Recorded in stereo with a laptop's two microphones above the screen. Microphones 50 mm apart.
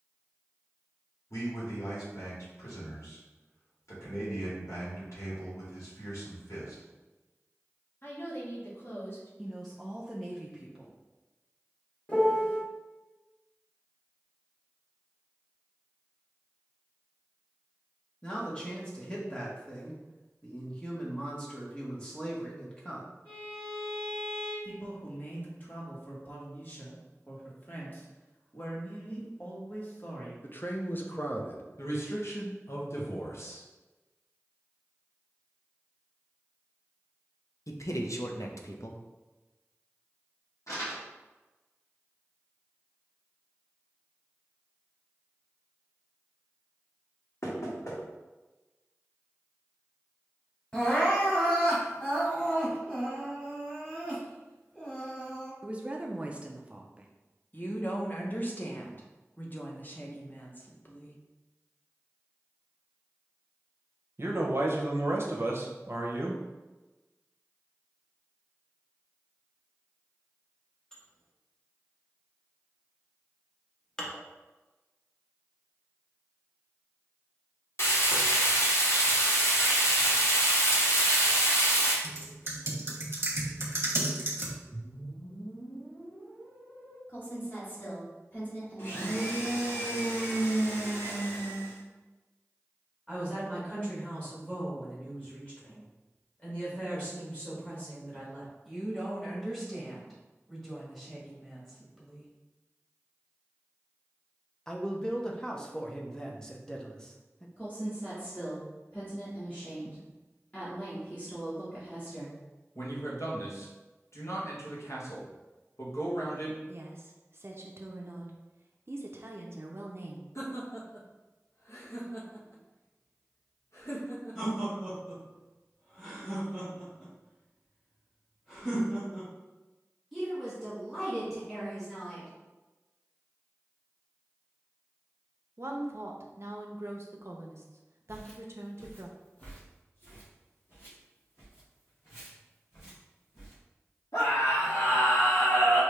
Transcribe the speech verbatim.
We were the Ice Bank's prisoners. The Canadian banged a table with his fearsome fist. He knows all the Navy people. Now the chance to hit that thing, the inhuman monster of human slavery, had come. People who made the travel for Polynesia or her friends were nearly always sorry. The train was crowded. The restriction of divorce. He pitied short-necked people. It was rather moist in the fog bank. You don't understand, rejoined the Shaggy Man simply. You're no wiser than the rest of us, are you? Coulson sat still, penitent and I was at my country house of Vaux when the news reached me, and the affair seemed so pressing that I left. You don't understand, rejoined the Shaggy Man sleepily. I will build a house for him then, said Daedalus. Coulson sat still, penitent and ashamed. At length he stole a look at Hester. When you have done this, do not enter the castle, but go round it. Yes, said Chateau Renaud. These Italians are well named. Peter was delighted to air his side. One thought now engrossed the colonists, that to return to France.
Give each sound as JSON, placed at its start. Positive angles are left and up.
{"t": 1.3, "sound": "a man speaking", "side_deg": 75, "distance_m": 2.0}
{"t": 8.0, "sound": "a woman speaking", "side_deg": 45, "distance_m": 1.1}
{"t": 9.4, "sound": "a woman speaking", "side_deg": 0, "distance_m": 0.6}
{"t": 12.1, "sound": "a piano", "side_deg": 25, "distance_m": 1.1}
{"t": 18.2, "sound": "a man speaking", "side_deg": 20, "distance_m": 1.2}
{"t": 23.2, "sound": "a violin", "side_deg": 35, "distance_m": 1.5}
{"t": 24.6, "sound": "a man speaking", "side_deg": 35, "distance_m": 1.5}
{"t": 30.4, "sound": "a man speaking", "side_deg": 40, "distance_m": 0.5}
{"t": 31.8, "sound": "a man speaking", "side_deg": 55, "distance_m": 0.9}
{"t": 37.7, "sound": "a man speaking", "side_deg": 70, "distance_m": 0.5}
{"t": 40.7, "sound": "crumpling", "side_deg": 75, "distance_m": 1.6}
{"t": 47.4, "sound": "knocking", "side_deg": 70, "distance_m": 1.4}
{"t": 50.7, "sound": "crying", "side_deg": 15, "distance_m": 1.1}
{"t": 55.6, "sound": "a woman speaking", "side_deg": -20, "distance_m": 0.5}
{"t": 57.5, "sound": "a woman speaking", "side_deg": 35, "distance_m": 0.6}
{"t": 64.2, "sound": "a man speaking", "side_deg": -50, "distance_m": 0.8}
{"t": 70.9, "sound": "dishes clattering", "side_deg": 15, "distance_m": 1.1}
{"t": 77.8, "sound": "frying", "side_deg": 55, "distance_m": 1.0}
{"t": 82.0, "sound": "typing on a keyboard", "side_deg": -45, "distance_m": 1.1}
{"t": 84.7, "sound": "a whoosh", "side_deg": 70, "distance_m": 1.2}
{"t": 87.1, "sound": "a woman speaking", "side_deg": 35, "distance_m": 1.3}
{"t": 88.8, "sound": "a blender", "side_deg": 45, "distance_m": 0.9}
{"t": 93.1, "sound": "a woman speaking", "side_deg": 25, "distance_m": 1.8}
{"t": 98.7, "sound": "a woman speaking", "side_deg": 5, "distance_m": 1.1}
{"t": 104.7, "sound": "a man speaking", "side_deg": 15, "distance_m": 0.7}
{"t": 107.6, "sound": "a woman speaking", "side_deg": 25, "distance_m": 1.0}
{"t": 112.8, "sound": "a man speaking", "side_deg": 65, "distance_m": 1.2}
{"t": 116.7, "sound": "a woman speaking", "side_deg": -45, "distance_m": 0.5}
{"t": 120.3, "sound": "laughter", "side_deg": 65, "distance_m": 1.2}
{"t": 124.3, "sound": "laughter", "side_deg": 15, "distance_m": 1.7}
{"t": 130.1, "sound": "a woman speaking", "side_deg": 5, "distance_m": 1.5}
{"t": 135.6, "sound": "a woman speaking", "side_deg": -55, "distance_m": 0.8}
{"t": 138.1, "sound": "footsteps", "side_deg": 0, "distance_m": 1.1}
{"t": 144.1, "sound": "a scream", "side_deg": 75, "distance_m": 1.8}